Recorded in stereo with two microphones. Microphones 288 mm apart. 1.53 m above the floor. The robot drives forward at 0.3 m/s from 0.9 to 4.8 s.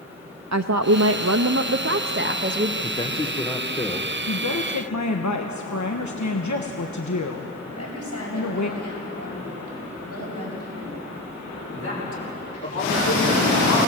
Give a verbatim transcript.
I thought we might run them up the Flagstaff as we... The fences were not filled. You'd better take my advice, for I understand just what to do. Better wait. That.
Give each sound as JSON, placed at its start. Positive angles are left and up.
{"t": 0.5, "sound": "a woman speaking", "side_deg": -70, "distance_m": 0.6}
{"t": 2.8, "sound": "a man speaking", "side_deg": 20, "distance_m": 1.1}
{"t": 4.3, "sound": "a woman speaking", "side_deg": 70, "distance_m": 1.3}
{"t": 7.7, "sound": "a woman speaking", "side_deg": -65, "distance_m": 7.5}
{"t": 11.7, "sound": "a man speaking", "side_deg": 50, "distance_m": 6.0}